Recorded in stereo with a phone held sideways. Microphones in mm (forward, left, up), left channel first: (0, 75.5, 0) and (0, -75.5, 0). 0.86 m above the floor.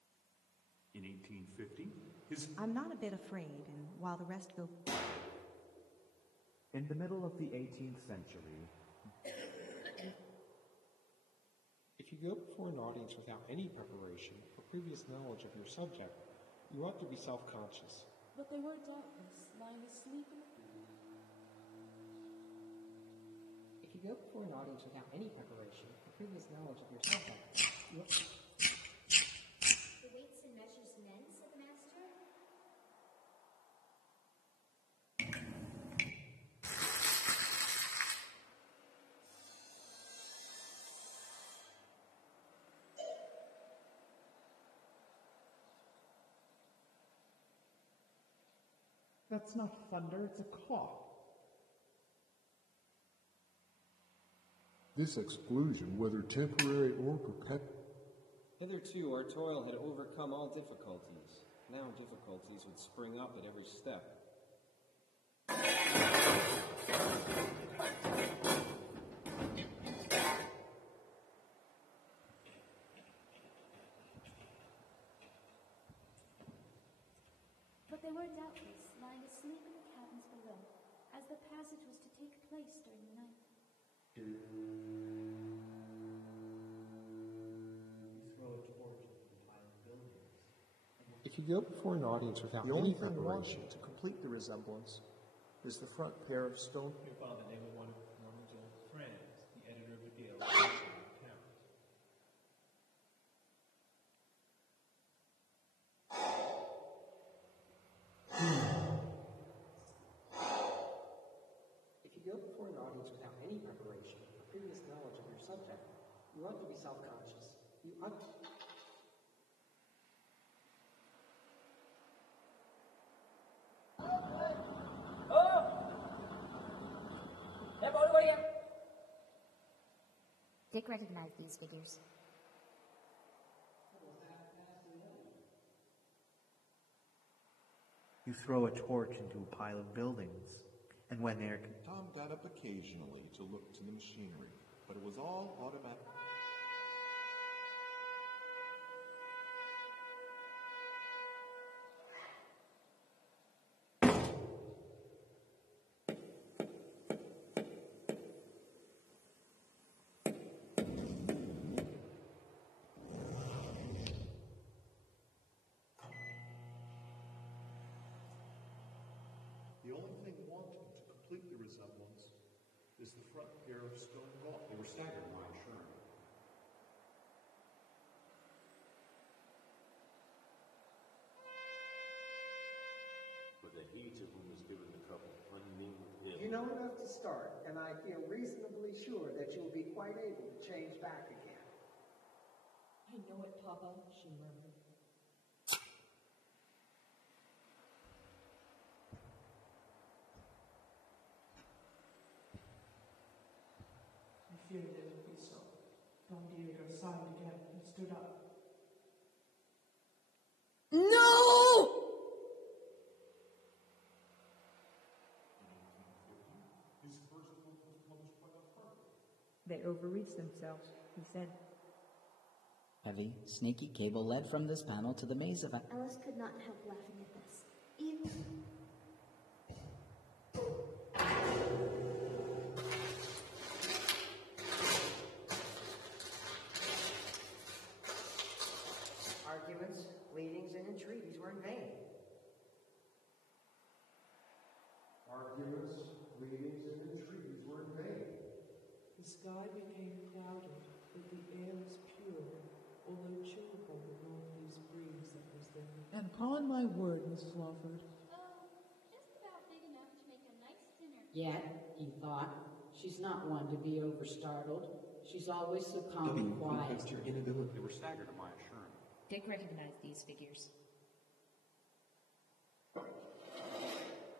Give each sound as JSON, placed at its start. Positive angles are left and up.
{"t": 0.9, "sound": "a man speaking", "side_deg": -10, "distance_m": 1.5}
{"t": 2.6, "sound": "a woman speaking", "side_deg": -5, "distance_m": 0.8}
{"t": 4.9, "sound": "a gunshot", "side_deg": 35, "distance_m": 5.0}
{"t": 6.7, "sound": "a man speaking", "side_deg": 20, "distance_m": 0.6}
{"t": 9.2, "sound": "a cough", "side_deg": 60, "distance_m": 1.4}
{"t": 12.0, "sound": "a man speaking", "side_deg": 45, "distance_m": 0.8}
{"t": 18.4, "sound": "a woman speaking", "side_deg": -30, "distance_m": 1.5}
{"t": 20.6, "sound": "singing", "side_deg": -40, "distance_m": 5.5}
{"t": 23.8, "sound": "a man speaking", "side_deg": -45, "distance_m": 0.9}
{"t": 27.0, "sound": "chewing", "side_deg": 60, "distance_m": 0.8}
{"t": 30.0, "sound": "a woman speaking", "side_deg": 80, "distance_m": 3.5}
{"t": 35.2, "sound": "dripping", "side_deg": -15, "distance_m": 0.9}
{"t": 36.6, "sound": "crumpling", "side_deg": 15, "distance_m": 2.0}
{"t": 39.2, "sound": "sawing", "side_deg": 80, "distance_m": 5.5}
{"t": 43.0, "sound": "a cowbell", "side_deg": 70, "distance_m": 7.0}
{"t": 49.3, "sound": "a woman speaking", "side_deg": 65, "distance_m": 0.6}
{"t": 55.0, "sound": "a man speaking", "side_deg": -30, "distance_m": 0.7}
{"t": 56.6, "sound": "a snare drum", "side_deg": -70, "distance_m": 0.6}
{"t": 58.6, "sound": "a man speaking", "side_deg": 35, "distance_m": 1.1}
{"t": 65.5, "sound": "dishes clattering", "side_deg": -10, "distance_m": 0.8}
{"t": 72.2, "sound": "a squeak", "side_deg": -50, "distance_m": 3.0}
{"t": 77.9, "sound": "a woman speaking", "side_deg": 15, "distance_m": 1.8}
{"t": 84.2, "sound": "singing", "side_deg": 0, "distance_m": 5.5}
{"t": 88.1, "sound": "a man speaking", "side_deg": 75, "distance_m": 5.0}
{"t": 91.2, "sound": "a man speaking", "side_deg": -30, "distance_m": 0.6}
{"t": 92.6, "sound": "a man speaking", "side_deg": -25, "distance_m": 0.8}
{"t": 97.0, "sound": "a man speaking", "side_deg": -60, "distance_m": 3.0}
{"t": 100.4, "sound": "a zipper", "side_deg": -30, "distance_m": 0.9}
{"t": 106.1, "sound": "breathing", "side_deg": 25, "distance_m": 4.5}
{"t": 112.0, "sound": "a man speaking", "side_deg": -25, "distance_m": 3.0}
{"t": 118.2, "sound": "a dropped coin", "side_deg": 75, "distance_m": 3.0}
{"t": 124.0, "sound": "a shout", "side_deg": 30, "distance_m": 0.8}
{"t": 130.7, "sound": "a woman speaking", "side_deg": -20, "distance_m": 0.6}
{"t": 133.9, "sound": "a man speaking", "side_deg": 85, "distance_m": 6.5}
{"t": 138.3, "sound": "a man speaking", "side_deg": 10, "distance_m": 0.8}
{"t": 141.8, "sound": "a man speaking", "side_deg": -40, "distance_m": 1.0}
{"t": 146.1, "sound": "a trumpet", "side_deg": 35, "distance_m": 2.5}
{"t": 152.0, "sound": "a zipper", "side_deg": 20, "distance_m": 6.5}
{"t": 154.0, "sound": "a door slam", "side_deg": 10, "distance_m": 1.0}
{"t": 156.1, "sound": "tapping", "side_deg": -15, "distance_m": 0.8}
{"t": 160.8, "sound": "a zipper", "side_deg": 50, "distance_m": 1.0}
{"t": 166.0, "sound": "a microwave", "side_deg": 5, "distance_m": 2.5}
{"t": 169.8, "sound": "a man speaking", "side_deg": -70, "distance_m": 2.0}
{"t": 174.7, "sound": "a man speaking", "side_deg": -65, "distance_m": 2.5}
{"t": 181.4, "sound": "a trumpet", "side_deg": 50, "distance_m": 1.3}
{"t": 183.6, "sound": "a man speaking", "side_deg": 25, "distance_m": 1.9}
{"t": 186.3, "sound": "a woman speaking", "side_deg": 25, "distance_m": 2.5}
{"t": 193.1, "sound": "a woman speaking", "side_deg": -40, "distance_m": 2.0}
{"t": 195.7, "sound": "a thud", "side_deg": -35, "distance_m": 0.6}
{"t": 198.0, "sound": "a whoosh", "side_deg": 10, "distance_m": 1.3}
{"t": 204.5, "sound": "a woman speaking", "side_deg": -10, "distance_m": 5.5}
{"t": 210.9, "sound": "a shout", "side_deg": 25, "distance_m": 0.5}
{"t": 215.6, "sound": "a man speaking", "side_deg": 45, "distance_m": 5.5}
{"t": 219.7, "sound": "a woman speaking", "side_deg": 15, "distance_m": 0.7}
{"t": 223.1, "sound": "a man speaking", "side_deg": 30, "distance_m": 0.6}
{"t": 225.9, "sound": "a woman speaking", "side_deg": -5, "distance_m": 2.5}
{"t": 228.2, "sound": "a pop", "side_deg": 70, "distance_m": 4.0}
{"t": 231.2, "sound": "a drill", "side_deg": 65, "distance_m": 6.0}
{"t": 232.8, "sound": "crumpling", "side_deg": -25, "distance_m": 3.5}
{"t": 239.4, "sound": "a man speaking", "side_deg": -10, "distance_m": 3.5}
{"t": 245.3, "sound": "a man speaking", "side_deg": 25, "distance_m": 6.0}
{"t": 249.2, "sound": "a woman speaking", "side_deg": 45, "distance_m": 2.5}
{"t": 256.1, "sound": "a woman speaking", "side_deg": 30, "distance_m": 1.0}
{"t": 258.3, "sound": "a woman speaking", "side_deg": -40, "distance_m": 3.5}
{"t": 261.3, "sound": "a woman speaking", "side_deg": -35, "distance_m": 2.5}
{"t": 266.2, "sound": "a man speaking", "side_deg": 60, "distance_m": 2.0}
{"t": 267.7, "sound": "a man speaking", "side_deg": -10, "distance_m": 1.6}
{"t": 269.3, "sound": "a woman speaking", "side_deg": 60, "distance_m": 1.0}
{"t": 272.9, "sound": "a drawer", "side_deg": -35, "distance_m": 6.0}